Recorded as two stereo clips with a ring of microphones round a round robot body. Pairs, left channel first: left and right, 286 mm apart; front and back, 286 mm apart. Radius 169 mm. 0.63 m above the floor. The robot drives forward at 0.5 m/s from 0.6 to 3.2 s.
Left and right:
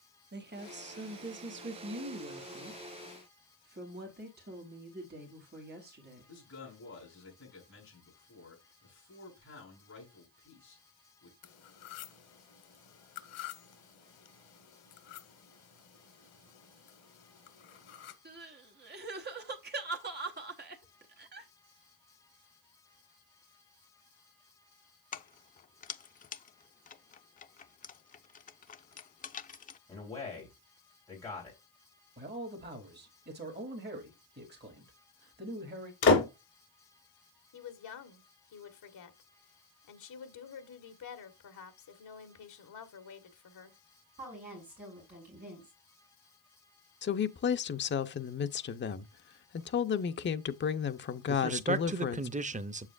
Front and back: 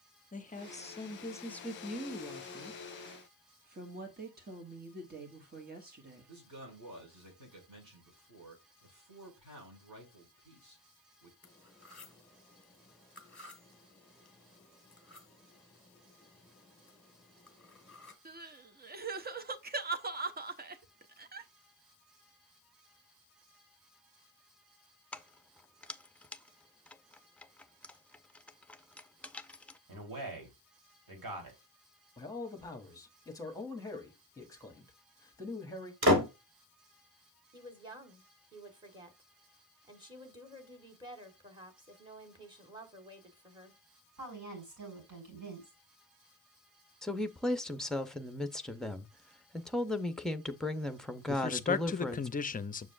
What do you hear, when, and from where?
0.3 s a woman speaking: 55° right, 1.4 m; by 6.3 s 135° right, 1.5 m
6.3 s a man speaking: 145° left, 6 m
11.4 s cutlery clinking: 85° left, 1.3 m
18.2 s crying: 130° right, 0.9 m
25.1 s keys jangling: 80° left, 0.6 m
29.9 s a man speaking: 170° left, 3.5 m
32.2 s a man speaking: 70° right, 1.4 m
36.0 s a door slam: 130° left, 2.0 m
37.5 s a woman speaking: 105° left, 1.4 m
44.2 s a woman speaking: 155° right, 5 m
47.0 s a woman speaking: 85° left, 0.7 m
51.3 s a man speaking: 40° right, 0.6 m